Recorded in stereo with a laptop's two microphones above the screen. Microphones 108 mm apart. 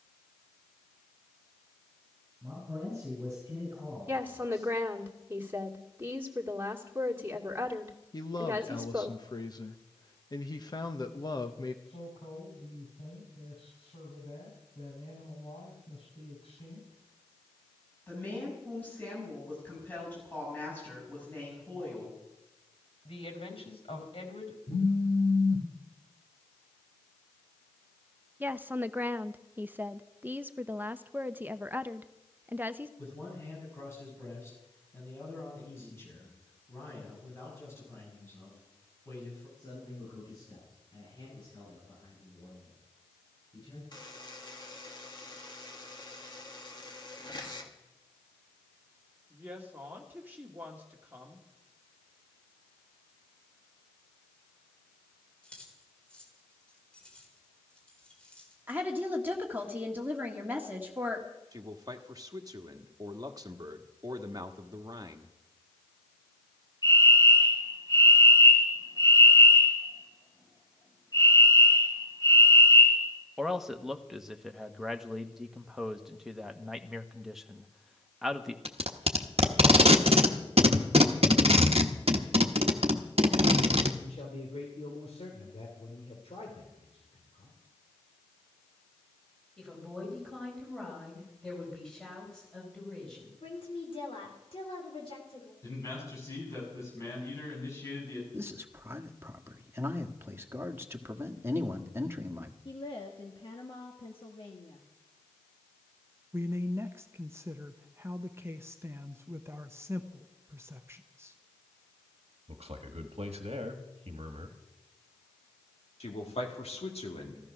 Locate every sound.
2.4 s a man speaking: 20° right (ahead or behind), 4 m
4.1 s a woman speaking: 20° right (ahead or behind), 2 m
8.1 s a man speaking: 40° left (ahead or behind), 1.0 m
11.8 s a man speaking: 65° left (ahead or behind), 5 m
18.1 s a woman speaking: 15° left (ahead or behind), 7.5 m
23.1 s a woman speaking: 65° left (ahead or behind), 4.5 m
24.7 s a phone buzzing: 55° left (ahead or behind), 1.7 m
28.4 s a woman speaking: 15° right (ahead or behind), 0.7 m
33.0 s a man speaking: 25° left (ahead or behind), 6 m
39.6 s a man speaking: 45° left (ahead or behind), 9 m
43.9 s a buzzer: 45° left (ahead or behind), 1.9 m
49.3 s a woman speaking: 15° right (ahead or behind), 1.7 m
55.4 s keys jangling: 10° left (ahead or behind), 2.5 m
58.7 s a woman speaking: 15° right (ahead or behind), 1.6 m
61.5 s a man speaking: 35° right (ahead or behind), 1.4 m
66.8 s a fire alarm: 40° left (ahead or behind), 6.5 m
73.4 s a man speaking: 5° right (ahead or behind), 1.3 m
78.7 s tape being pulled: 65° right (ahead or behind), 1.0 m
84.0 s a man speaking: 75° left (ahead or behind), 2.5 m
89.6 s a woman speaking: 5° left (ahead or behind), 4.5 m
93.4 s a woman speaking: 60° left (ahead or behind), 3.5 m
95.6 s a man speaking: 30° left (ahead or behind), 6.5 m
98.3 s a man speaking: 20° right (ahead or behind), 1.5 m
102.7 s a woman speaking: 55° left (ahead or behind), 1.5 m
106.3 s a man speaking: 25° right (ahead or behind), 0.7 m
112.5 s a man speaking: 70° right (ahead or behind), 1.3 m
116.0 s a man speaking: 70° left (ahead or behind), 2.5 m